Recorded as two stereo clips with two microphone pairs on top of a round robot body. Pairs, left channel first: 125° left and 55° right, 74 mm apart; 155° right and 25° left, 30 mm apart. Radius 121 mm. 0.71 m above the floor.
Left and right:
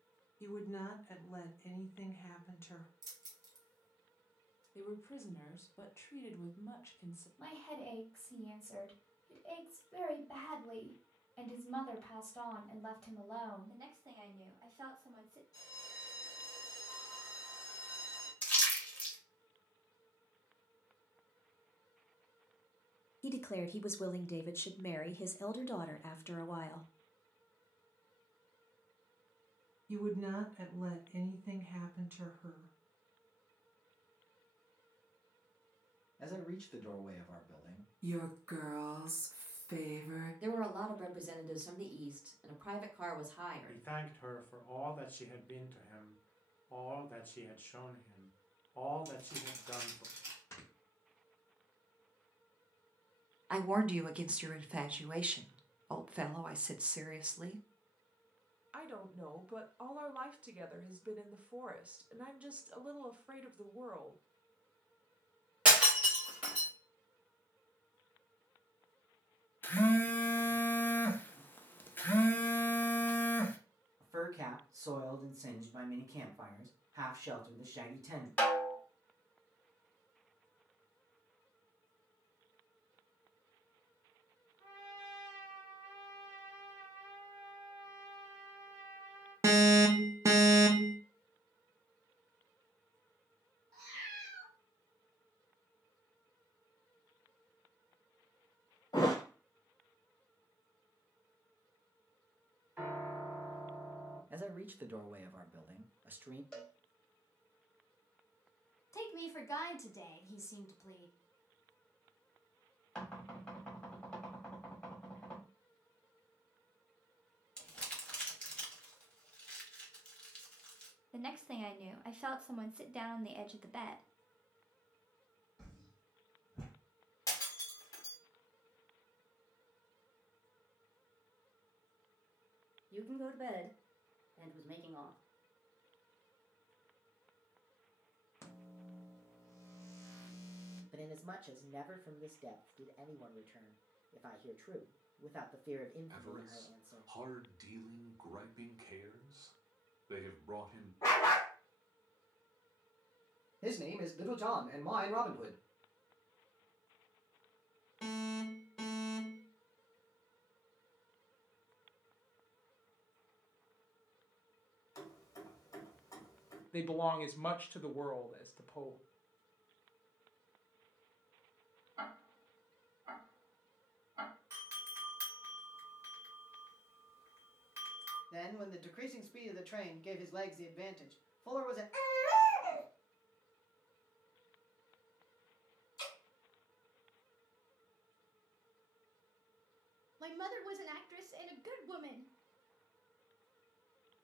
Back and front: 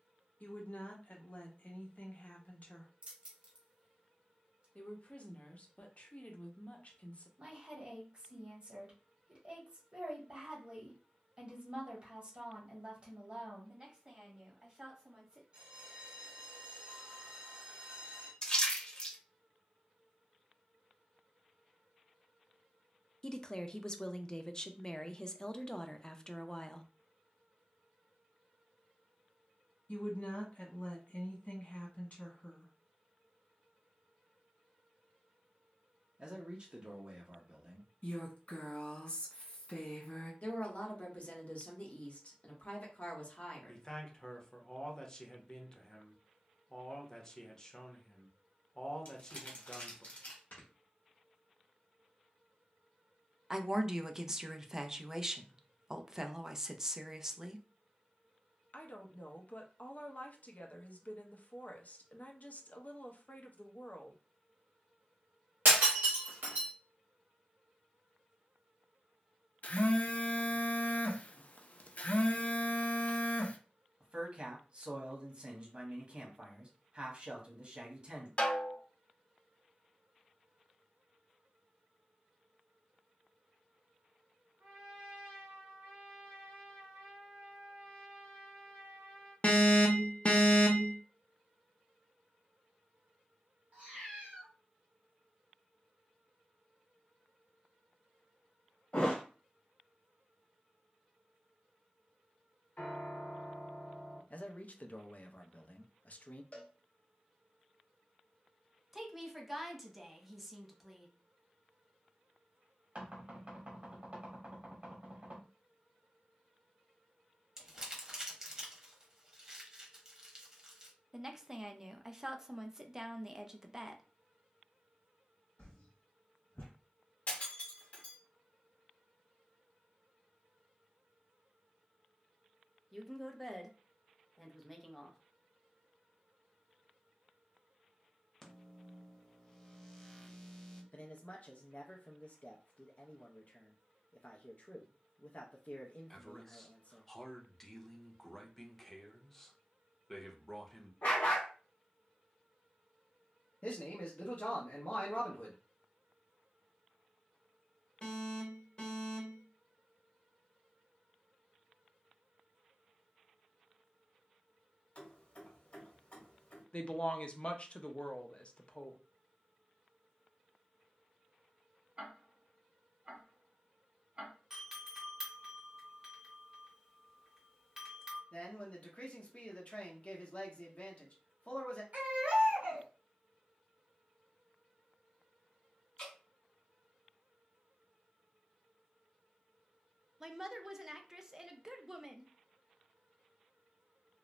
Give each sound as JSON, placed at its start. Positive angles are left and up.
{"t": 0.4, "sound": "a woman speaking", "azimuth_deg": 165, "distance_m": 0.8}
{"t": 3.0, "sound": "keys jangling", "azimuth_deg": -20, "distance_m": 1.3}
{"t": 4.8, "sound": "a woman speaking", "azimuth_deg": 160, "distance_m": 0.8}
{"t": 7.4, "sound": "a woman speaking", "azimuth_deg": 55, "distance_m": 1.4}
{"t": 13.7, "sound": "a woman speaking", "azimuth_deg": -15, "distance_m": 1.4}
{"t": 15.5, "sound": "a bell", "azimuth_deg": 80, "distance_m": 0.9}
{"t": 18.4, "sound": "a splash", "azimuth_deg": 145, "distance_m": 1.2}
{"t": 23.2, "sound": "a woman speaking", "azimuth_deg": 135, "distance_m": 0.6}
{"t": 29.9, "sound": "a woman speaking", "azimuth_deg": -115, "distance_m": 1.6}
{"t": 36.2, "sound": "a man speaking", "azimuth_deg": 60, "distance_m": 0.8}
{"t": 38.0, "sound": "a woman speaking", "azimuth_deg": -115, "distance_m": 1.6}
{"t": 40.4, "sound": "a woman speaking", "azimuth_deg": -135, "distance_m": 1.1}
{"t": 43.7, "sound": "a man speaking", "azimuth_deg": 135, "distance_m": 1.0}
{"t": 49.0, "sound": "crumpling", "azimuth_deg": -110, "distance_m": 1.1}
{"t": 50.5, "sound": "snoring", "azimuth_deg": 175, "distance_m": 0.8}
{"t": 53.5, "sound": "a woman speaking", "azimuth_deg": 20, "distance_m": 0.6}
{"t": 58.7, "sound": "a woman speaking", "azimuth_deg": -135, "distance_m": 0.7}
{"t": 65.7, "sound": "breaking glass", "azimuth_deg": 5, "distance_m": 0.7}
{"t": 69.6, "sound": "a phone buzzing", "azimuth_deg": 165, "distance_m": 0.5}
{"t": 74.0, "sound": "a man speaking", "azimuth_deg": -15, "distance_m": 1.4}
{"t": 78.4, "sound": "a snare drum", "azimuth_deg": 170, "distance_m": 1.1}
{"t": 84.6, "sound": "a trumpet", "azimuth_deg": 70, "distance_m": 0.6}
{"t": 89.4, "sound": "an alarm", "azimuth_deg": -105, "distance_m": 0.7}
{"t": 93.7, "sound": "a cat meowing", "azimuth_deg": -20, "distance_m": 1.3}
{"t": 98.9, "sound": "a thud", "azimuth_deg": 155, "distance_m": 1.0}
{"t": 102.8, "sound": "a piano", "azimuth_deg": -130, "distance_m": 1.1}
{"t": 104.3, "sound": "a man speaking", "azimuth_deg": -125, "distance_m": 0.5}
{"t": 106.5, "sound": "a cowbell", "azimuth_deg": 175, "distance_m": 1.4}
{"t": 108.9, "sound": "a woman speaking", "azimuth_deg": 105, "distance_m": 1.0}
{"t": 113.0, "sound": "knocking", "azimuth_deg": 50, "distance_m": 1.3}
{"t": 117.6, "sound": "crumpling", "azimuth_deg": 70, "distance_m": 1.3}
{"t": 121.1, "sound": "a woman speaking", "azimuth_deg": 25, "distance_m": 0.6}
{"t": 125.6, "sound": "a whoosh", "azimuth_deg": -145, "distance_m": 1.0}
{"t": 127.3, "sound": "breaking glass", "azimuth_deg": 170, "distance_m": 0.9}
{"t": 132.9, "sound": "a woman speaking", "azimuth_deg": -25, "distance_m": 0.9}
{"t": 138.4, "sound": "a microwave", "azimuth_deg": 130, "distance_m": 1.0}
{"t": 140.9, "sound": "a man speaking", "azimuth_deg": -130, "distance_m": 0.6}
{"t": 146.1, "sound": "a man speaking", "azimuth_deg": -65, "distance_m": 0.8}
{"t": 151.0, "sound": "a dog barking", "azimuth_deg": 175, "distance_m": 0.6}
{"t": 153.6, "sound": "a man speaking", "azimuth_deg": -125, "distance_m": 0.7}
{"t": 158.0, "sound": "an alarm", "azimuth_deg": 175, "distance_m": 1.7}
{"t": 164.9, "sound": "keys jangling", "azimuth_deg": 160, "distance_m": 1.0}
{"t": 166.7, "sound": "a woman speaking", "azimuth_deg": 160, "distance_m": 0.6}
{"t": 172.0, "sound": "ticking", "azimuth_deg": -20, "distance_m": 1.2}
{"t": 174.5, "sound": "a doorbell", "azimuth_deg": -20, "distance_m": 1.9}
{"t": 178.3, "sound": "a man speaking", "azimuth_deg": 175, "distance_m": 0.9}
{"t": 181.9, "sound": "a baby crying", "azimuth_deg": 60, "distance_m": 1.1}
{"t": 186.0, "sound": "dripping", "azimuth_deg": 155, "distance_m": 0.8}
{"t": 190.2, "sound": "a woman speaking", "azimuth_deg": -30, "distance_m": 0.6}